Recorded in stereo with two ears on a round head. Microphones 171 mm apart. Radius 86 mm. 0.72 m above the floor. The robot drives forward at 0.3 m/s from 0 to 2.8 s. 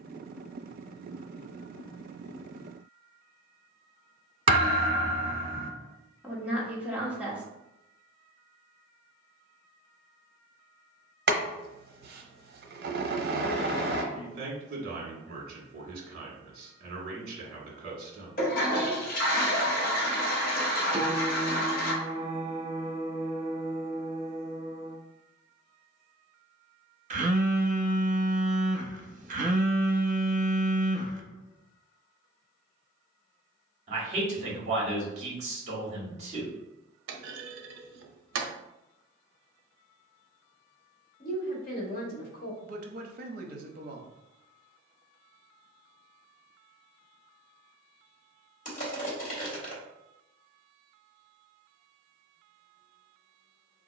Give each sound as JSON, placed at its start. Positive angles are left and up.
{"t": 4.5, "sound": "a thud", "side_deg": -35, "distance_m": 0.7}
{"t": 6.2, "sound": "a woman speaking", "side_deg": -5, "distance_m": 1.1}
{"t": 11.3, "sound": "boiling", "side_deg": -60, "distance_m": 0.9}
{"t": 14.1, "sound": "a man speaking", "side_deg": -55, "distance_m": 1.6}
{"t": 18.4, "sound": "a toilet flushing", "side_deg": 50, "distance_m": 1.2}
{"t": 20.9, "sound": "a piano", "side_deg": -25, "distance_m": 0.5}
{"t": 27.1, "sound": "a phone buzzing", "side_deg": -40, "distance_m": 0.5}
{"t": 33.9, "sound": "a man speaking", "side_deg": -35, "distance_m": 1.7}
{"t": 37.1, "sound": "a clunk", "side_deg": -70, "distance_m": 0.7}
{"t": 41.2, "sound": "a woman speaking", "side_deg": 50, "distance_m": 1.2}
{"t": 42.6, "sound": "a man speaking", "side_deg": -50, "distance_m": 0.8}
{"t": 48.6, "sound": "crushing", "side_deg": 45, "distance_m": 1.8}